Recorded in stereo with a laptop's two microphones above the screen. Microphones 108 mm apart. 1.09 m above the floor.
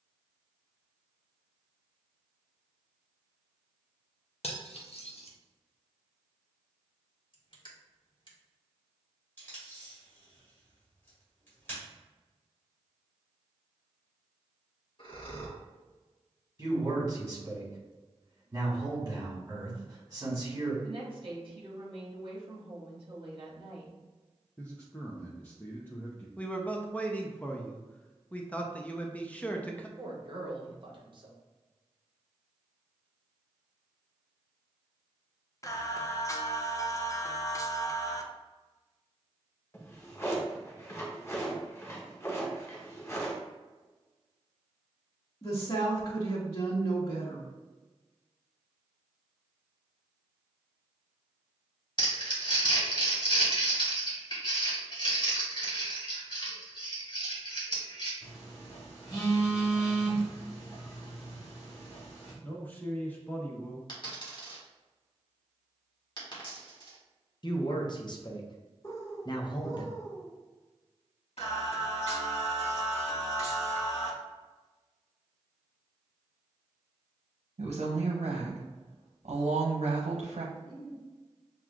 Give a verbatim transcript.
Few words he spake. Now hold thou, earth, since here The next day, Tito remained away from home until late at night. His experiment is stated to have gained. We were both waiting for you. We thought that you would be sure to come. Poor girl, he thought to himself. The South could have done no better. No serious funny, Wu. Few words he spake. Now hold thou. It was only a rag, a long raveled fra-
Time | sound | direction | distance
4.4 | cutlery clinking | 70° left (ahead or behind) | 0.7 m
7.3 | crushing | 50° left (ahead or behind) | 1.3 m
9.4 | tape being pulled | 20° left (ahead or behind) | 1.8 m
15.0 | breathing | 50° left (ahead or behind) | 1.1 m
16.6 | a man speaking | 35° right (ahead or behind) | 1.5 m
20.8 | a woman speaking | 45° right (ahead or behind) | 0.9 m
24.6 | a man speaking | 15° left (ahead or behind) | 0.7 m
26.4 | a man speaking | 15° left (ahead or behind) | 0.5 m
30.0 | a man speaking | 45° right (ahead or behind) | 0.8 m
35.6 | singing | 30° left (ahead or behind) | 0.5 m
39.7 | a drawer | 25° left (ahead or behind) | 0.8 m
45.4 | a woman speaking | 40° left (ahead or behind) | 1.3 m
52.0 | crumpling | 45° left (ahead or behind) | 1.4 m
58.2 | a phone buzzing | 30° left (ahead or behind) | 1.1 m
62.4 | a man speaking | 15° left (ahead or behind) | 1.2 m
63.9 | a dropped coin | 45° left (ahead or behind) | 1.5 m
67.4 | a man speaking | 40° left (ahead or behind) | 0.6 m
68.8 | a bird | 30° left (ahead or behind) | 0.8 m
71.4 | singing | 65° left (ahead or behind) | 1.3 m
77.6 | a woman speaking | 85° right | 0.8 m
80.5 | a giggle | 45° left (ahead or behind) | 1.2 m